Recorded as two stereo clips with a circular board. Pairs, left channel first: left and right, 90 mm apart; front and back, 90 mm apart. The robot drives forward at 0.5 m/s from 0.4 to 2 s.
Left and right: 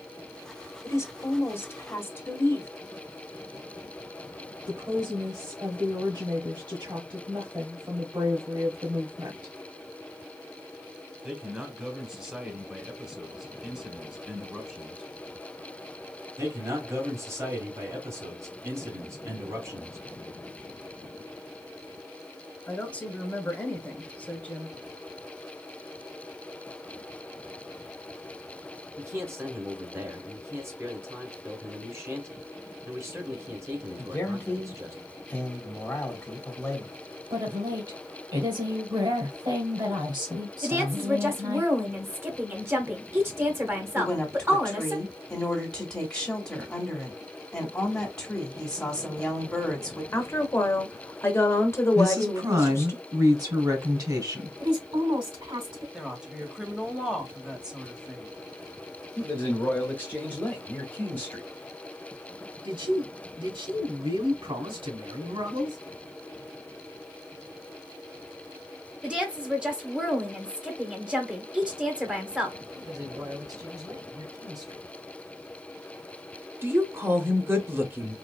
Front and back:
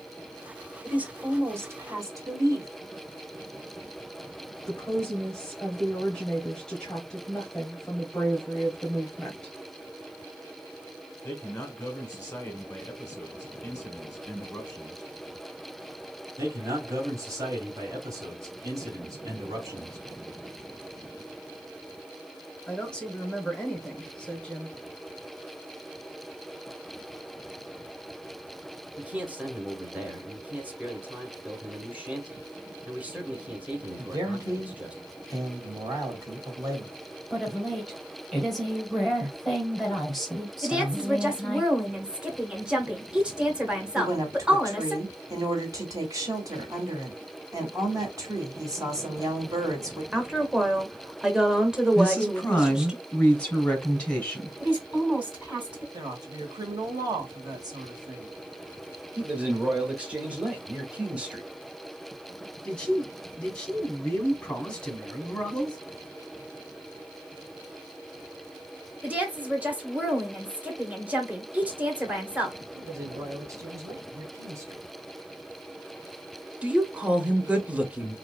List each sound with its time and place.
0.8 s a woman speaking: 110° left, 1.1 m; by 2.7 s 145° left, 1.3 m
4.7 s a woman speaking: 80° right, 1.4 m
11.2 s a man speaking: 30° right, 1.3 m
16.4 s a man speaking: 140° right, 1.8 m
22.7 s a woman speaking: 55° left, 0.9 m
29.0 s a man speaking: 120° right, 1.3 m
34.0 s a man speaking: 150° left, 1.9 m
37.3 s a woman speaking: 90° right, 1.8 m
40.6 s a woman speaking: 115° right, 1.2 m
44.0 s a woman speaking: 165° left, 1.8 m
50.1 s a woman speaking: 105° left, 0.9 m
52.0 s a woman speaking: 70° right, 1.7 m
54.6 s a woman speaking: 105° right, 3 m
55.9 s a woman speaking: 175° right, 1.3 m
59.1 s a man speaking: 120° left, 1.5 m
62.6 s a man speaking: 75° right, 2 m
69.0 s a woman speaking: 150° right, 1.3 m
72.7 s a man speaking: 130° right, 2 m
76.6 s a woman speaking: 120° right, 0.9 m